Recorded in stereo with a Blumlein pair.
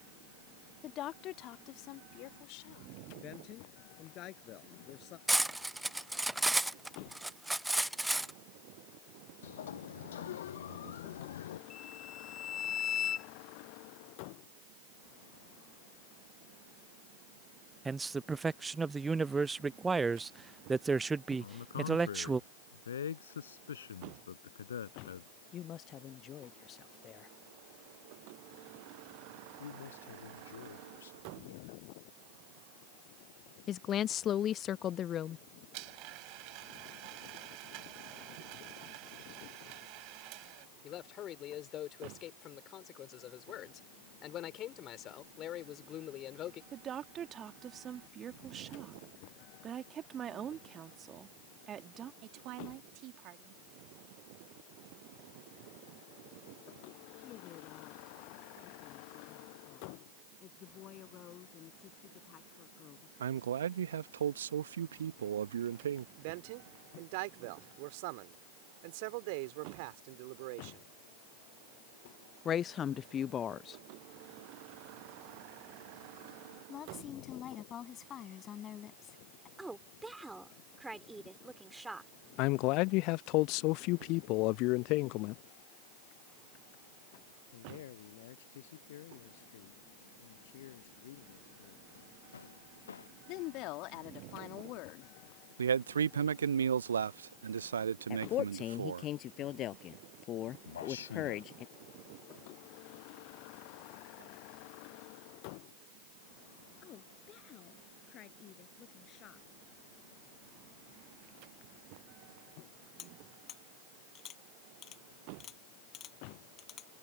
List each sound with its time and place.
0.8 s a woman speaking: 30° left; by 2.9 s 45° left
3.1 s a man speaking: 35° left
5.3 s cutlery clinking: 5° right
9.4 s a sliding door: 60° left
11.7 s a violin: 25° left
17.9 s a man speaking: 15° right
21.4 s a man speaking: 65° left
25.5 s a man speaking: 30° left
29.6 s a man speaking: 65° left
33.7 s a woman speaking: 30° left
35.7 s a blender: 40° right
40.8 s a man speaking: 30° left
46.7 s a woman speaking: 25° right
52.2 s a woman speaking: 40° right
57.2 s a woman speaking: 35° left
63.2 s a man speaking: 65° right
66.2 s a man speaking: 45° right
72.5 s a woman speaking: 25° left
76.7 s a woman speaking: 25° left
79.6 s a woman speaking: 10° right
82.4 s a man speaking: 40° left
87.5 s a man speaking: 55° left
92.0 s footsteps: 70° left
93.3 s a woman speaking: 40° left
95.6 s a man speaking: 70° right
98.1 s a man speaking: 35° left
100.7 s a man speaking: 65° left
106.8 s a woman speaking: 35° left
113.0 s cutlery clinking: 30° left